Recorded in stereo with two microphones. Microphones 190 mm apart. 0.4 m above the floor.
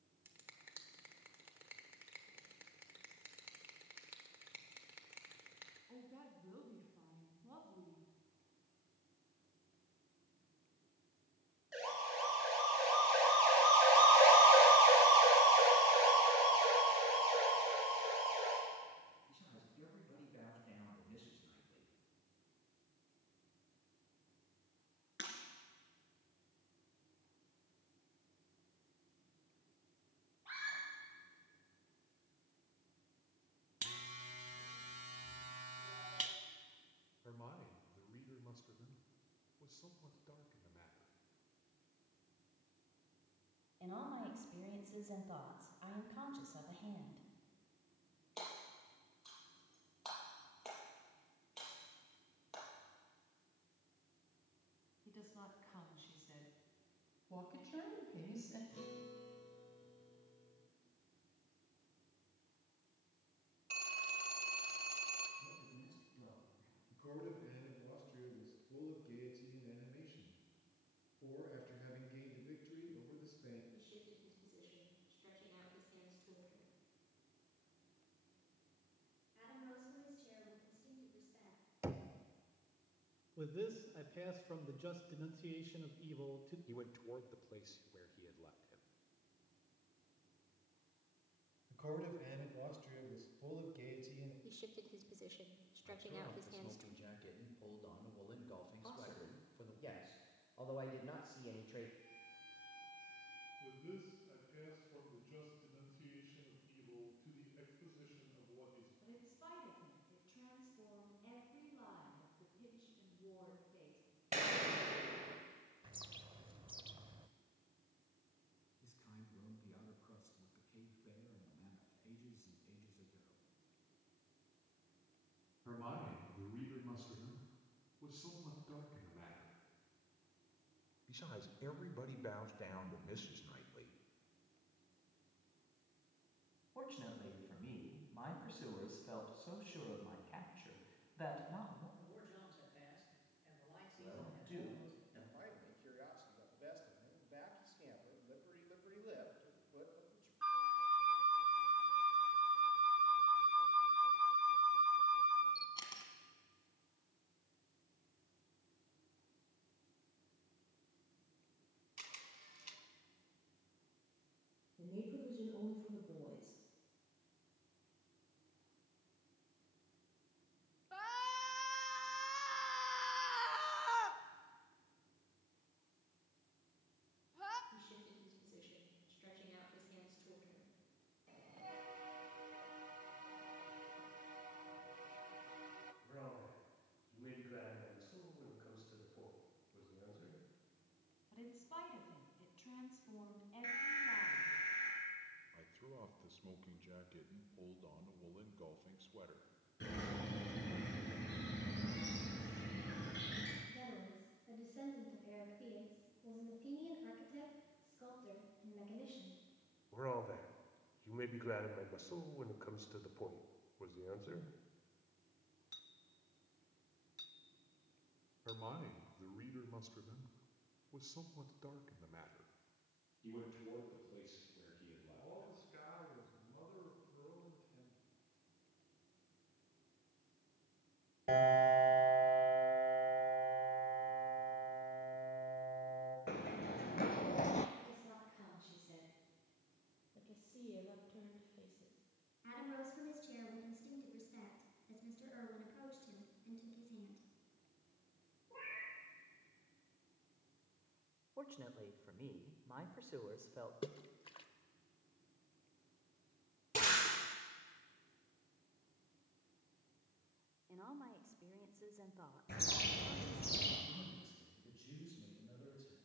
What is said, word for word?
Oh, that will be fun. Lovely. Besides, everybody bows down to Missus Knightley. Hermione, the reader must remember, was somewhat dark in the matter. In all my experiences and thoughts, I am conscious of a hand. He does not come, she said. Walk a journey, he said. What did the mist blow? The court of Anne of Austria was full of gaiety and animation. For, after having gained a victory over the Spanish, he shifted his position, stretching out his hands toward her. Adam rose from his chair with instinctive respect. With this, I passed from the just denunciation of evil to... He went toward the place where he had left him. The court of Anne of Austria was full of gaiety and... He shifted his position, stretching out his hands to... jacket and pulled on a woolen golfing Possibly. sweater for the... Yes, although I did not see any trace... With this, I passed from the just denunciation of evil to the exposition of what is... But in spite of him, it transformed every line of the pinched and worn face. His kind roamed the outer crust like the cave bear and the mammoth ages and ages ago. Hermione, the reader must remember, was somewhat dark in the matter. Besides, everybody bows down to Missus Knightley. Fortunately for me, my pursuers felt so sure of my capture that not one... The war joms had passed, and the light season well, had closed. And finally, curiosity got the best of me, and back he scampered, lipperty lipperty lip, to the foot of the tree. They made provision only for the boys. He shifted his position, stretching out his hands toward her. Wrong. You may be glad my soul when it comes to the fore, was the answer. But in spite of him, it transformed every line. I threw off the smoking jacket and pulled on a woolen golfing sweater. Daedalus, a descendant of Heraclius, was an Athenian architect, sculptor, and mechanician. We're all there. You may be glad of my muscle when it comes to the point, was the answer. Hermione, the reader must remember, was somewhat dark in the matter. He went toward the place where he had left. All the sky was mother of pearl and tender. He does not come, she said. Like a sea of upturned faces. Adam rose from his chair with instinctive respect as Mister Irwin approached him and took his hand. Fortunately for me, my pursuers felt... In all my experiences and thoughts... The Jews made another attempt.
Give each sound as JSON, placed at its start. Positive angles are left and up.
{"t": 0.2, "sound": "a finger snap", "side_deg": -10, "distance_m": 1.2}
{"t": 5.9, "sound": "a woman speaking", "side_deg": -10, "distance_m": 3.0}
{"t": 11.7, "sound": "a siren", "side_deg": 0, "distance_m": 6.5}
{"t": 19.3, "sound": "a man speaking", "side_deg": 35, "distance_m": 5.5}
{"t": 25.2, "sound": "breaking glass", "side_deg": 80, "distance_m": 2.5}
{"t": 30.4, "sound": "a scream", "side_deg": -10, "distance_m": 8.0}
{"t": 33.8, "sound": "a buzzer", "side_deg": -45, "distance_m": 1.1}
{"t": 37.2, "sound": "a man speaking", "side_deg": 25, "distance_m": 1.5}
{"t": 43.8, "sound": "a woman speaking", "side_deg": -35, "distance_m": 2.0}
{"t": 48.4, "sound": "hammering", "side_deg": 0, "distance_m": 4.5}
{"t": 55.0, "sound": "a woman speaking", "side_deg": 10, "distance_m": 3.0}
{"t": 57.3, "sound": "a woman speaking", "side_deg": 20, "distance_m": 2.5}
{"t": 58.7, "sound": "a guitar", "side_deg": 40, "distance_m": 1.3}
{"t": 63.7, "sound": "a phone ringing", "side_deg": -35, "distance_m": 1.3}
{"t": 65.4, "sound": "a man speaking", "side_deg": 55, "distance_m": 4.0}
{"t": 66.9, "sound": "a man speaking", "side_deg": 65, "distance_m": 4.0}
{"t": 73.7, "sound": "a woman speaking", "side_deg": -20, "distance_m": 3.0}
{"t": 79.3, "sound": "a woman speaking", "side_deg": -5, "distance_m": 7.5}
{"t": 81.8, "sound": "knocking", "side_deg": -15, "distance_m": 0.6}
{"t": 83.4, "sound": "a man speaking", "side_deg": -15, "distance_m": 0.9}
{"t": 86.7, "sound": "a man speaking", "side_deg": 20, "distance_m": 0.8}
{"t": 91.7, "sound": "a man speaking", "side_deg": -50, "distance_m": 1.8}
{"t": 94.4, "sound": "a woman speaking", "side_deg": -15, "distance_m": 0.8}
{"t": 95.8, "sound": "a man speaking", "side_deg": 25, "distance_m": 1.6}
{"t": 98.8, "sound": "a man speaking", "side_deg": 25, "distance_m": 1.1}
{"t": 102.0, "sound": "a violin", "side_deg": 45, "distance_m": 5.0}
{"t": 103.6, "sound": "a man speaking", "side_deg": 15, "distance_m": 6.0}
{"t": 109.0, "sound": "a woman speaking", "side_deg": 25, "distance_m": 5.5}
{"t": 114.3, "sound": "an explosion", "side_deg": -40, "distance_m": 2.5}
{"t": 115.8, "sound": "a bird", "side_deg": -25, "distance_m": 0.5}
{"t": 118.8, "sound": "a man speaking", "side_deg": 15, "distance_m": 3.0}
{"t": 125.7, "sound": "a man speaking", "side_deg": 0, "distance_m": 3.0}
{"t": 131.1, "sound": "a man speaking", "side_deg": 20, "distance_m": 1.2}
{"t": 136.8, "sound": "a man speaking", "side_deg": 10, "distance_m": 3.5}
{"t": 142.0, "sound": "a man speaking", "side_deg": -5, "distance_m": 7.5}
{"t": 144.0, "sound": "a man speaking", "side_deg": 10, "distance_m": 6.0}
{"t": 145.3, "sound": "a man speaking", "side_deg": -50, "distance_m": 1.3}
{"t": 150.4, "sound": "a flute", "side_deg": -5, "distance_m": 1.3}
{"t": 155.6, "sound": "a camera shutter", "side_deg": 25, "distance_m": 1.2}
{"t": 162.0, "sound": "a camera shutter", "side_deg": -45, "distance_m": 0.9}
{"t": 164.8, "sound": "a woman speaking", "side_deg": -20, "distance_m": 7.5}
{"t": 170.9, "sound": "a shout", "side_deg": 0, "distance_m": 0.7}
{"t": 177.7, "sound": "a woman speaking", "side_deg": 20, "distance_m": 6.0}
{"t": 181.3, "sound": "a bell", "side_deg": -45, "distance_m": 0.6}
{"t": 186.0, "sound": "a man speaking", "side_deg": 20, "distance_m": 6.5}
{"t": 191.3, "sound": "a woman speaking", "side_deg": 35, "distance_m": 2.5}
{"t": 193.6, "sound": "an alarm", "side_deg": 25, "distance_m": 4.0}
{"t": 195.5, "sound": "a man speaking", "side_deg": -35, "distance_m": 1.0}
{"t": 199.8, "sound": "a bird", "side_deg": 75, "distance_m": 3.5}
{"t": 203.7, "sound": "a woman speaking", "side_deg": 5, "distance_m": 7.5}
{"t": 209.9, "sound": "a man speaking", "side_deg": 15, "distance_m": 1.2}
{"t": 215.7, "sound": "a clink", "side_deg": -20, "distance_m": 0.6}
{"t": 218.4, "sound": "a man speaking", "side_deg": -20, "distance_m": 1.0}
{"t": 223.2, "sound": "a man speaking", "side_deg": 20, "distance_m": 8.0}
{"t": 225.1, "sound": "a man speaking", "side_deg": 65, "distance_m": 3.5}
{"t": 231.3, "sound": "a piano", "side_deg": -50, "distance_m": 1.7}
{"t": 236.3, "sound": "running footsteps", "side_deg": 65, "distance_m": 1.3}
{"t": 237.8, "sound": "a woman speaking", "side_deg": 45, "distance_m": 5.0}
{"t": 240.2, "sound": "a woman speaking", "side_deg": 40, "distance_m": 1.5}
{"t": 242.4, "sound": "a woman speaking", "side_deg": 65, "distance_m": 3.5}
{"t": 248.5, "sound": "a cat meowing", "side_deg": 20, "distance_m": 7.0}
{"t": 251.4, "sound": "a man speaking", "side_deg": -10, "distance_m": 1.0}
{"t": 253.8, "sound": "a splash", "side_deg": 30, "distance_m": 0.5}
{"t": 256.7, "sound": "breaking glass", "side_deg": 45, "distance_m": 7.5}
{"t": 260.7, "sound": "a woman speaking", "side_deg": -15, "distance_m": 0.9}
{"t": 262.5, "sound": "a bird", "side_deg": 60, "distance_m": 2.5}
{"t": 263.9, "sound": "a man speaking", "side_deg": 15, "distance_m": 6.5}